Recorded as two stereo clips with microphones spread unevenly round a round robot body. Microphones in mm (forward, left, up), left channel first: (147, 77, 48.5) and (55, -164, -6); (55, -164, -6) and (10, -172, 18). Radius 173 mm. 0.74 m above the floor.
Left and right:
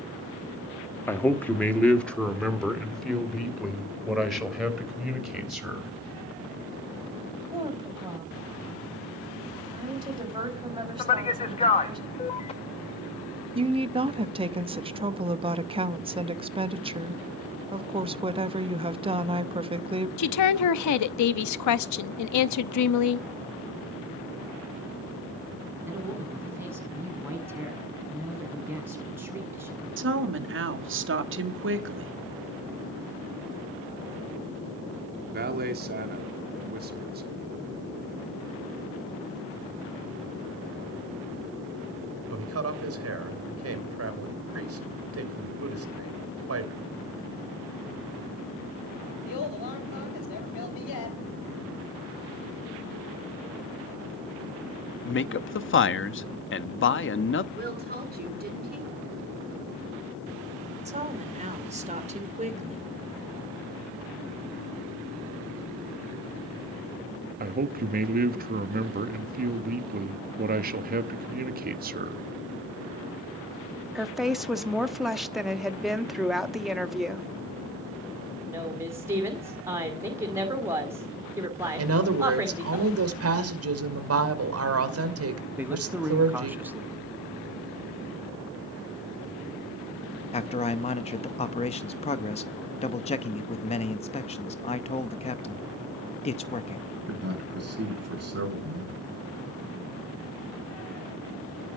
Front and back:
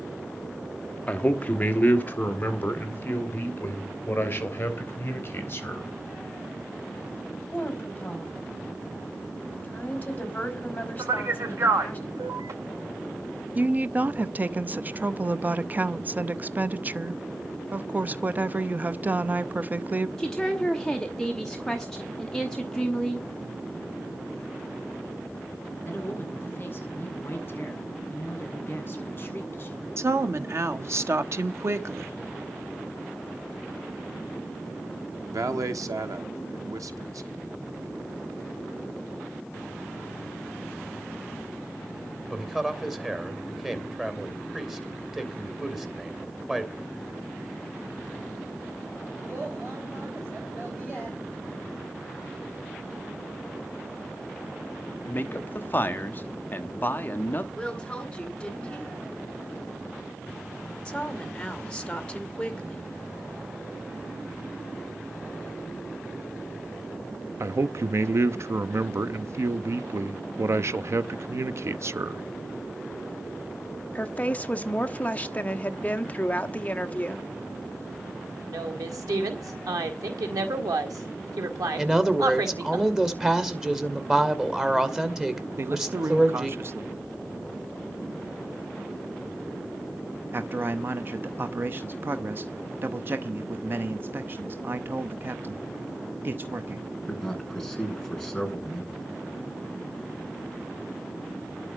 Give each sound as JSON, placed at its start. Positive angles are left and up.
{"t": 1.1, "sound": "a man speaking", "azimuth_deg": -20, "distance_m": 1.6}
{"t": 7.5, "sound": "a woman speaking", "azimuth_deg": -40, "distance_m": 5.5}
{"t": 11.0, "sound": "a man speaking", "azimuth_deg": 145, "distance_m": 0.5}
{"t": 13.6, "sound": "a woman speaking", "azimuth_deg": -90, "distance_m": 0.9}
{"t": 20.2, "sound": "a woman speaking", "azimuth_deg": 75, "distance_m": 0.8}
{"t": 25.9, "sound": "a man speaking", "azimuth_deg": -30, "distance_m": 7.5}
{"t": 30.0, "sound": "a woman speaking", "azimuth_deg": -125, "distance_m": 1.6}
{"t": 35.3, "sound": "a man speaking", "azimuth_deg": -165, "distance_m": 1.3}
{"t": 42.3, "sound": "a man speaking", "azimuth_deg": -85, "distance_m": 3.0}
{"t": 49.2, "sound": "a woman speaking", "azimuth_deg": 100, "distance_m": 4.0}
{"t": 55.0, "sound": "a man speaking", "azimuth_deg": 20, "distance_m": 0.8}
{"t": 57.6, "sound": "a woman speaking", "azimuth_deg": -55, "distance_m": 8.5}
{"t": 60.9, "sound": "a woman speaking", "azimuth_deg": -50, "distance_m": 3.0}
{"t": 67.4, "sound": "a man speaking", "azimuth_deg": -125, "distance_m": 0.9}
{"t": 74.0, "sound": "a woman speaking", "azimuth_deg": -30, "distance_m": 1.3}
{"t": 78.5, "sound": "a woman speaking", "azimuth_deg": 170, "distance_m": 2.0}
{"t": 81.8, "sound": "a woman speaking", "azimuth_deg": -90, "distance_m": 2.0}
{"t": 85.6, "sound": "a man speaking", "azimuth_deg": -140, "distance_m": 0.7}
{"t": 90.3, "sound": "a man speaking", "azimuth_deg": 130, "distance_m": 0.6}
{"t": 97.1, "sound": "a man speaking", "azimuth_deg": -65, "distance_m": 6.0}